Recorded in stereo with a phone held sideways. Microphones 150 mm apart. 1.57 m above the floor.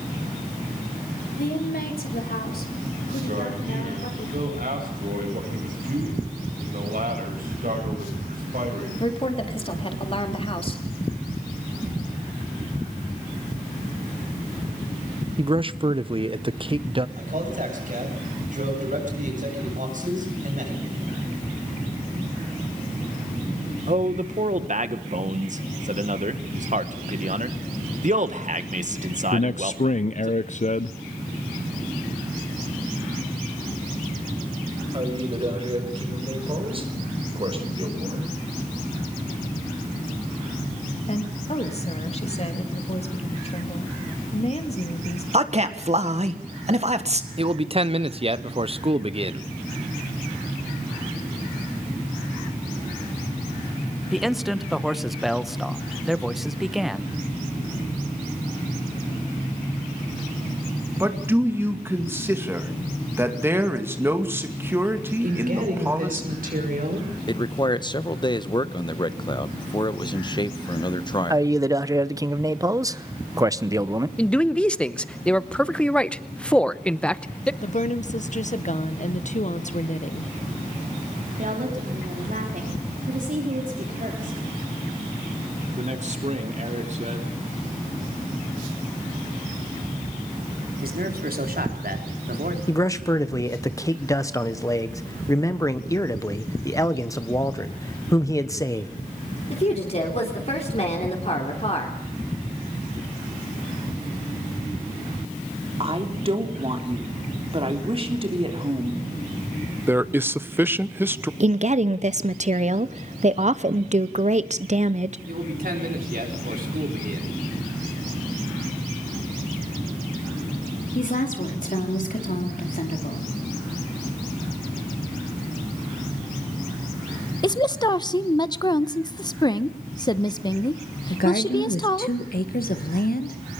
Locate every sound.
1.4 s a woman speaking: 85° left, 4 m
3.3 s a man speaking: 70° right (ahead or behind), 8 m
9.0 s a woman speaking: 40° left (ahead or behind), 3.5 m
15.4 s a man speaking: 35° right (ahead or behind), 0.7 m
17.2 s a man speaking: 60° right (ahead or behind), 8 m
23.9 s a man speaking: 55° right (ahead or behind), 1.5 m
29.3 s a man speaking: 55° left (ahead or behind), 0.5 m
34.9 s a man speaking: 40° right (ahead or behind), 5.5 m
41.1 s a woman speaking: 45° left (ahead or behind), 3 m
45.3 s a man speaking: 45° right (ahead or behind), 1.7 m
47.4 s a man speaking: 40° right (ahead or behind), 0.9 m
54.1 s a man speaking: centre (ahead or behind), 1.1 m
61.0 s a man speaking: 15° right (ahead or behind), 2.5 m
65.2 s a woman speaking: 70° right (ahead or behind), 6.5 m
67.3 s a man speaking: 30° left (ahead or behind), 1.0 m
71.3 s a man speaking: 25° right (ahead or behind), 0.8 m
74.2 s a man speaking: 5° left (ahead or behind), 0.8 m
77.6 s a woman speaking: 55° left (ahead or behind), 1.4 m
81.4 s a woman speaking: 60° right (ahead or behind), 4 m
85.8 s a man speaking: 50° right (ahead or behind), 3.5 m
90.8 s a man speaking: 80° right, 4 m
92.7 s a man speaking: 20° left (ahead or behind), 1.3 m
99.5 s a woman speaking: 45° left (ahead or behind), 3.5 m
105.8 s a woman speaking: 40° right (ahead or behind), 3 m
109.9 s a man speaking: 15° right (ahead or behind), 0.7 m
111.4 s a woman speaking: 50° right (ahead or behind), 0.8 m
115.3 s a man speaking: 70° right (ahead or behind), 5 m
121.0 s a woman speaking: 60° left (ahead or behind), 4 m
127.4 s a woman speaking: 30° left (ahead or behind), 0.8 m
131.1 s a woman speaking: 75° left (ahead or behind), 1.7 m